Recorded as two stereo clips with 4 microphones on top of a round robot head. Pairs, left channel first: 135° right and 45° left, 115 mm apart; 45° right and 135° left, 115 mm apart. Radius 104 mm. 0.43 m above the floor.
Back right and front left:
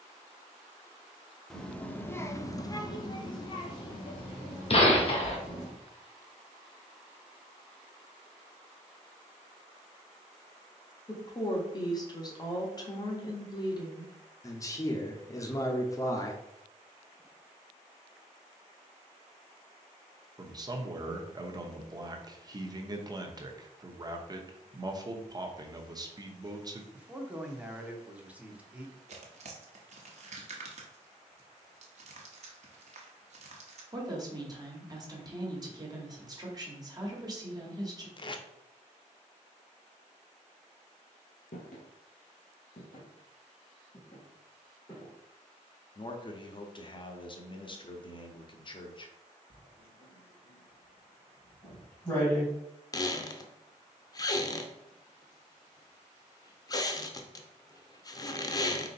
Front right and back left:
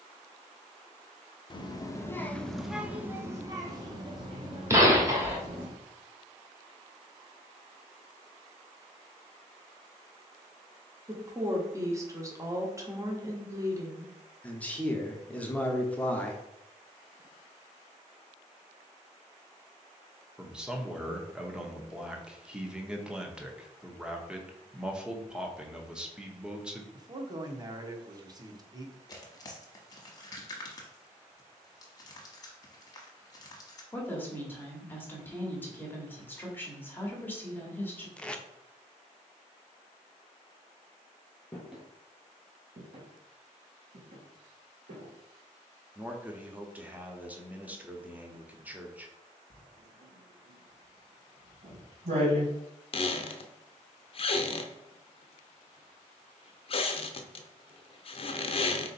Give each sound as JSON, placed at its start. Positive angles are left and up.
{"t": 1.5, "sound": "a child speaking", "azimuth_deg": -55, "distance_m": 0.9}
{"t": 4.7, "sound": "a gunshot", "azimuth_deg": -160, "distance_m": 1.2}
{"t": 11.1, "sound": "a woman speaking", "azimuth_deg": -170, "distance_m": 1.2}
{"t": 14.4, "sound": "a man speaking", "azimuth_deg": -110, "distance_m": 0.9}
{"t": 20.4, "sound": "a man speaking", "azimuth_deg": 60, "distance_m": 0.9}
{"t": 26.9, "sound": "a man speaking", "azimuth_deg": 115, "distance_m": 1.0}
{"t": 29.1, "sound": "tearing paper", "azimuth_deg": 15, "distance_m": 0.8}
{"t": 33.9, "sound": "a woman speaking", "azimuth_deg": 20, "distance_m": 1.6}
{"t": 38.2, "sound": "tape being pulled", "azimuth_deg": -120, "distance_m": 0.6}
{"t": 41.5, "sound": "footsteps", "azimuth_deg": -125, "distance_m": 0.7}
{"t": 46.0, "sound": "a man speaking", "azimuth_deg": -150, "distance_m": 0.9}
{"t": 49.5, "sound": "writing", "azimuth_deg": 155, "distance_m": 2.0}
{"t": 52.9, "sound": "a squeak", "azimuth_deg": -80, "distance_m": 0.6}